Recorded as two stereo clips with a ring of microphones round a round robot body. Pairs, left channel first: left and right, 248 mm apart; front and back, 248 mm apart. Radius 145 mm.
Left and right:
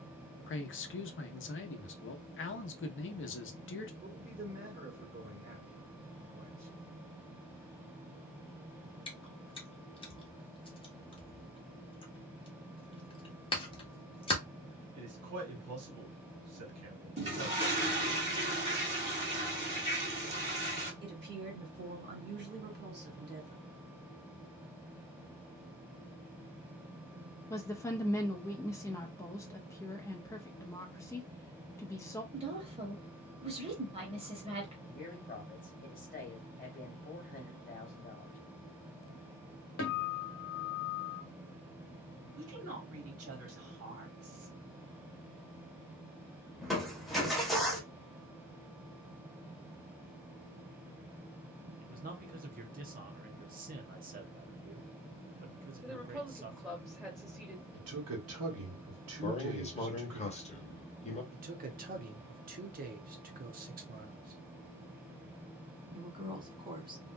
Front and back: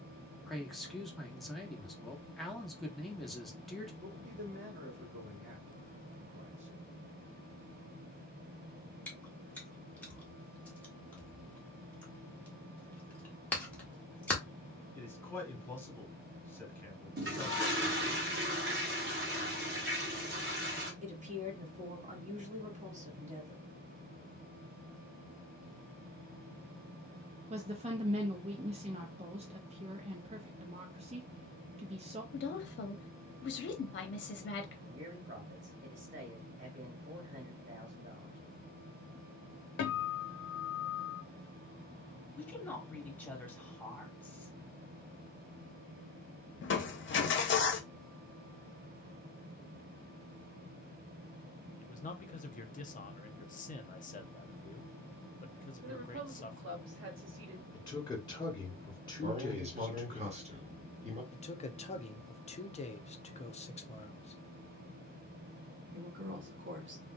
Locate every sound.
0.5 s a man speaking: 90° left, 0.8 m
4.0 s a man speaking: 135° right, 1.5 m
9.1 s chewing: 75° left, 1.2 m
14.9 s a man speaking: 80° right, 1.6 m
17.2 s a toilet flushing: 150° right, 1.7 m
21.0 s a woman speaking: 125° right, 1.8 m
27.5 s a woman speaking: 155° left, 0.6 m
32.3 s a woman speaking: 30° right, 0.8 m
34.9 s a man speaking: 125° left, 1.4 m
39.8 s a guitar: 50° left, 0.9 m
42.4 s a woman speaking: 80° right, 1.6 m
46.6 s crushing: straight ahead, 0.8 m
51.8 s a man speaking: 45° right, 0.9 m
55.8 s a woman speaking: 170° right, 1.1 m
57.7 s a man speaking: 70° right, 1.4 m
59.2 s a man speaking: 135° left, 1.4 m
61.3 s a man speaking: 55° right, 0.8 m
65.9 s a woman speaking: 155° right, 1.6 m